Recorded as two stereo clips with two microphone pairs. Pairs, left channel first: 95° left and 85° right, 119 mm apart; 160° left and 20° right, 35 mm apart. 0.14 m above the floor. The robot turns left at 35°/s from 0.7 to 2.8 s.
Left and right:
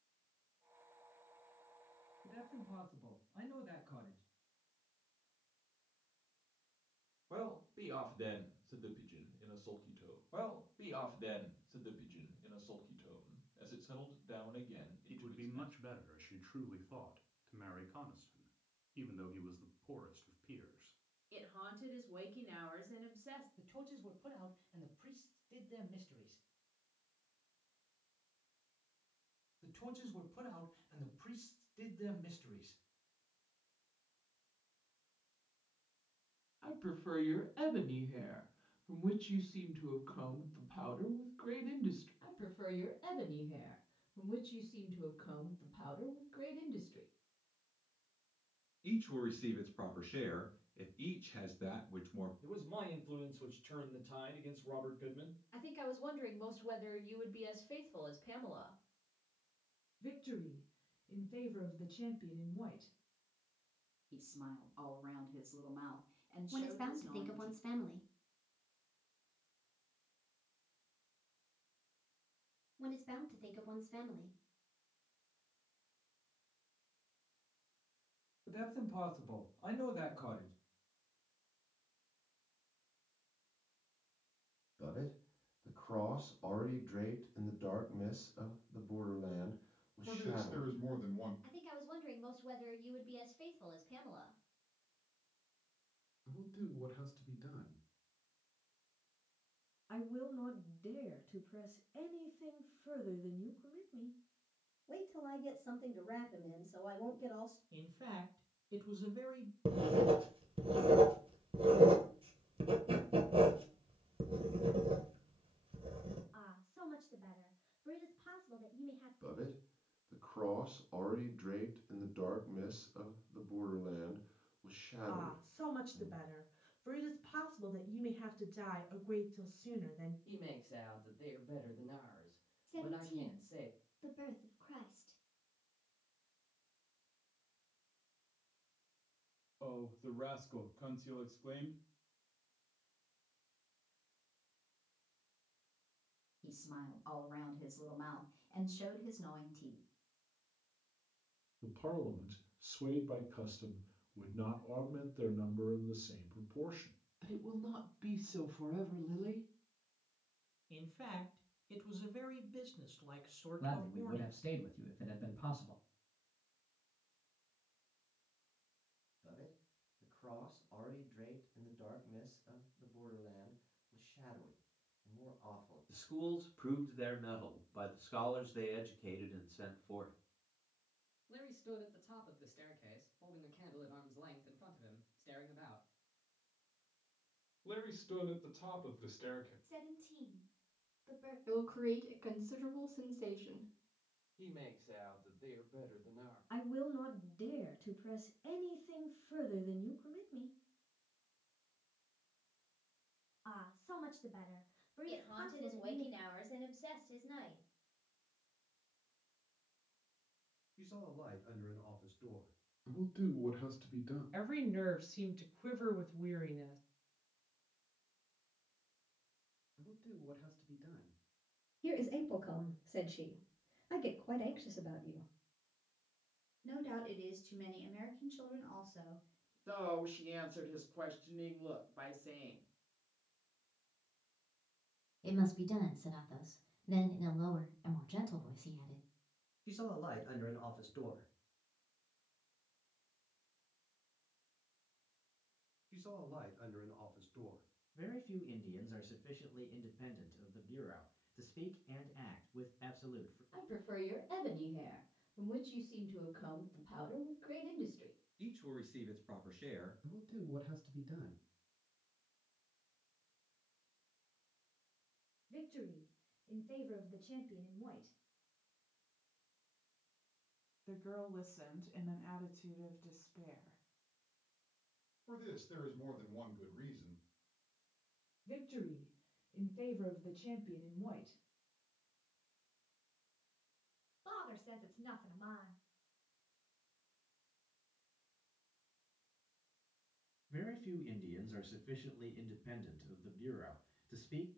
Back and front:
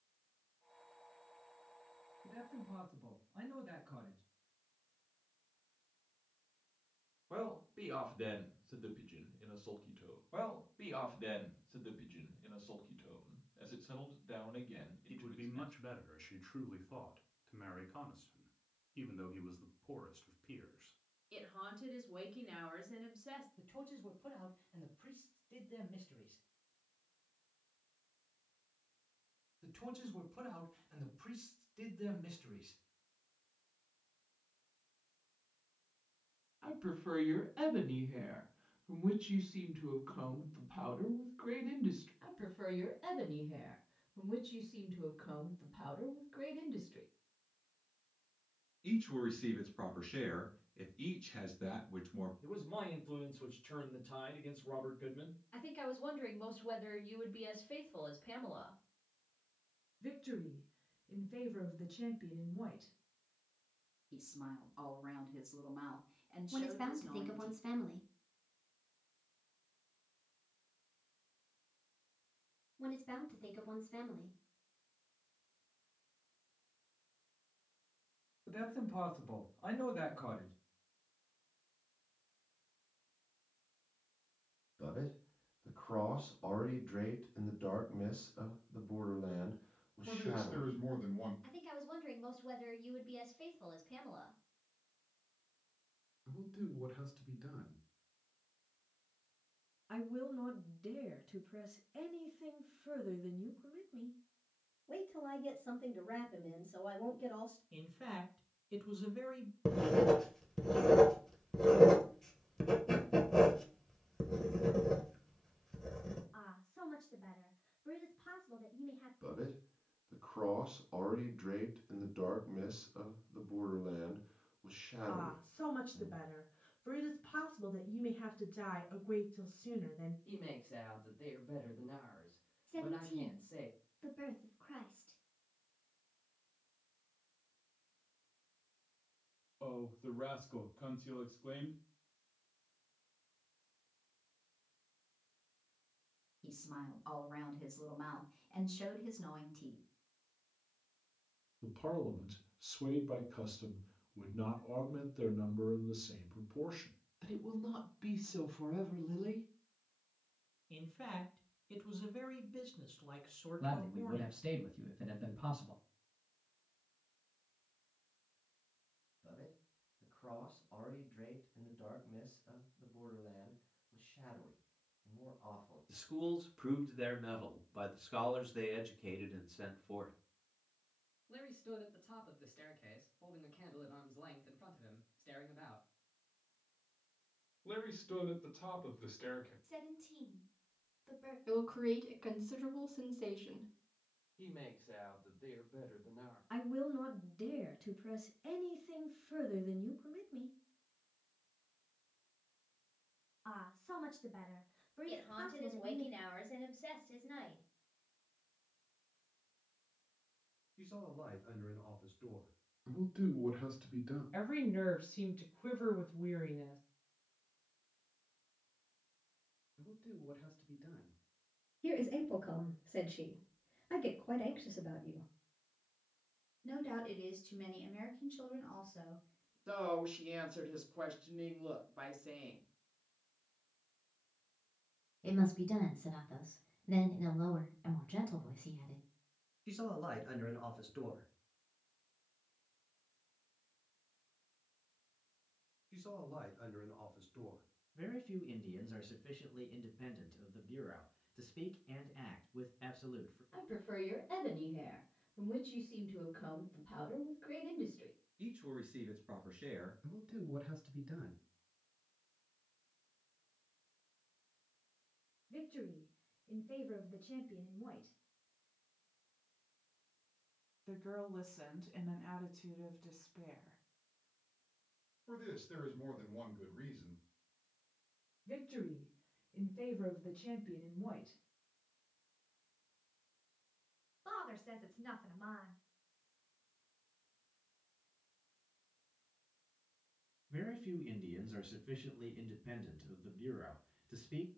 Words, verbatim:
That's impossible. I know that cottage. "Well, be off then," said the Pigeon in a sulky tone. "Well, be off then," said the Pigeon in a sulky tone, as it settled down again into It would be its much nest. better, she truly thought, to marry Conniston, even though he was the poorest of peers. It haunted his waking hours and obsessed. The torches were put out and the priests did their mysteries. The torches were put out and the priests did their mysteries. "I prefer your ebony hair, from which you seem to have combed the powder with great industry." I prefer your ebony hair, from which you seem to have combed the powder with great industry. "Each will receive its proper share, if each has that which more—" It was my influence which turned the tide against Robert Goodman. I think I was wondering most whether you would be as faithful as Pamela. Victory in favor of the champion in white. He smiled all around his little mouth and One is bound to think of one's family. One is bound to think of one's family. But that's impossible. I know that cottage. Above it, the cross, already draped in the dark mists of the borderland, was For shadowed. This, there is more than one. I think I was wondering most whether you would be as faithful as Pamela. I will do what has to be done. I will not dare to press anything further than you permit me. Wait till I get something to wrap him in so I won't get all... In fact, it was a very... Ah, so much the better, for it is possible that he may have... Above it, the cross, already draped in the dark mists of the borderland, was shadowed. Ah, so much the better, for it is possible that you may have to die a great deal sooner than... He makes out that they are better than ours, Seventeen, but I can't say... The birth of Christ. "Oh, the rascal!" Conseil exclaimed. He smiled all around his little mouth and showed his gnawing teeth. The Parliament, swayed by custom, would not augment their number in the same proportion. "But it will not be so forever, Lily." In fact, it was a very business-like sort Gladly of warning. We would have stayed with you if it had been possible. Above it, the cross, already draped in the dark mists of the borderland, was shadowy and more awful. The schools proved their mettle by the scholars they educated and sent forth. Larry stood at the top of the staircase, holding a candle at arm's length in front of him, staring about. Larry stood at the top of the staircase. Seventeen. The birth. It will create a considerable sensation. He makes out that they are better than ours. I will not dare to press anything further than you permit me. Ah, so much the better, for it, it haunted his waking may... hours and obsessed his night. She saw a light under an office door. I will do what has to be done. Every nerve seemed to quiver with weariness. I will do what has to be done. Here is Aprilcomb, said she. I get quite anxious about you. No doubt it is to many American children also. So she answered his questioning look by saying, It must be done, said Athos. Then, in a lower and more gentle voice, he added, She saw a light under an office door. She saw a light under an office door. Very few Indians are sufficiently independent of the Bureau to speak and act with absolute freedom. I prefer your ebony hair, from which you seem to have combed the powder with great industry. Each will receive its proper share. I will do what has to be done. Victory in favor of the champion in white. The girl listened in an attitude of despair. For this, there is more than one good reason. Victory in favor of the champion in white. Father says it's nothing of mine. Very few Indians are sufficiently independent of the Bureau to speak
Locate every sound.
2.2 s a man speaking: 10° left, 1.7 m; by 4.2 s 10° right, 1.7 m
7.3 s a man speaking: 50° right, 1.4 m
10.3 s a man speaking: 130° left, 2 m
15.1 s a man speaking: 145° right, 1.1 m
21.3 s a woman speaking: 45° right, 1.3 m
23.6 s a man speaking: 170° left, 2.5 m
29.6 s a man speaking: 45° left, 1.9 m
36.6 s a woman speaking: 20° left, 1.5 m
42.2 s a woman speaking: 65° left, 1.8 m
48.8 s a man speaking: 140° left, 1.5 m
52.4 s a man speaking: 165° left, 2.5 m
55.5 s a woman speaking: 155° left, 3 m
60.0 s a woman speaking: 60° left, 1.7 m
64.1 s a woman speaking: 65° right, 1.2 m
66.5 s a woman speaking: 25° left, 1.1 m
72.8 s a woman speaking: straight behind, 2.5 m
78.5 s a man speaking: 140° left, 2.5 m
84.8 s a man speaking: 160° left, 2 m
90.0 s a man speaking: 160° left, 2.0 m
91.4 s a woman speaking: 150° left, 1.2 m
96.3 s a man speaking: 50° left, 1.6 m
99.9 s a woman speaking: 80° left, 1.0 m
104.9 s a woman speaking: 150° left, 3 m
107.7 s a man speaking: 105° right, 1.3 m
109.7 s writing: 120° right, 0.9 m
116.3 s a woman speaking: 165° right, 1.5 m
119.2 s a man speaking: 20° right, 1.1 m
125.1 s a woman speaking: straight behind, 2.5 m
130.2 s a woman speaking: 145° left, 3 m
132.7 s a woman speaking: 125° left, 2.5 m
139.6 s a man speaking: 150° left, 2.5 m
146.4 s a woman speaking: 100° left, 1.3 m
151.6 s a man speaking: 95° right, 1.2 m
157.2 s a woman speaking: 145° right, 1.4 m
160.7 s a man speaking: straight behind, 1.1 m
163.6 s a man speaking: 30° left, 2 m
169.2 s a man speaking: 175° left, 2.5 m
175.9 s a man speaking: 65° left, 1.3 m
181.3 s a man speaking: 155° left, 2 m
187.7 s a man speaking: 130° left, 2 m
189.6 s a woman speaking: 105° right, 1.6 m
191.5 s a woman speaking: 100° right, 1.2 m
194.4 s a woman speaking: 145° left, 3 m
196.5 s a woman speaking: 70° left, 1.1 m
203.4 s a woman speaking: 120° left, 1.5 m
205.1 s a woman speaking: 140° left, 3 m
210.8 s a man speaking: 155° left, 1.9 m
212.9 s a man speaking: 30° left, 1.5 m
214.3 s a woman speaking: 175° right, 2.0 m
219.8 s a man speaking: 165° left, 3 m
221.8 s a woman speaking: 145° left, 2.5 m
226.6 s a woman speaking: 170° left, 2 m
229.7 s a woman speaking: 25° right, 1.1 m
235.2 s a woman speaking: 130° left, 2.5 m
239.7 s a man speaking: 80° left, 1.3 m
245.9 s a man speaking: 135° right, 1.6 m
247.9 s a man speaking: 125° left, 1.2 m
253.5 s a woman speaking: 125° left, 2 m
258.4 s a man speaking: 5° right, 1.5 m
260.0 s a man speaking: 70° right, 1.5 m
265.5 s a woman speaking: straight behind, 2.5 m
270.9 s a woman speaking: 90° left, 1.2 m
275.3 s a man speaking: 120° left, 2 m
278.5 s a woman speaking: 120° left, 1.9 m
284.2 s a woman speaking: 90° left, 1.6 m
290.5 s a man speaking: 25° left, 2 m